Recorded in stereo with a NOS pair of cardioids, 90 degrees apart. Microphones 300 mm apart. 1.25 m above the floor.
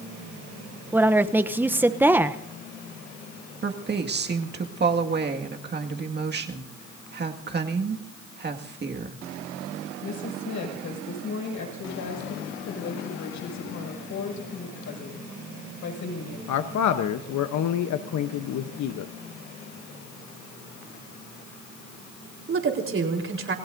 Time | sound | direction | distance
0.9 | a woman speaking | 5° right | 0.8 m
3.6 | a woman speaking | 35° right | 2 m
10.0 | a woman speaking | 65° left | 6 m
16.5 | a man speaking | 65° left | 1.0 m
22.5 | a woman speaking | 40° right | 4 m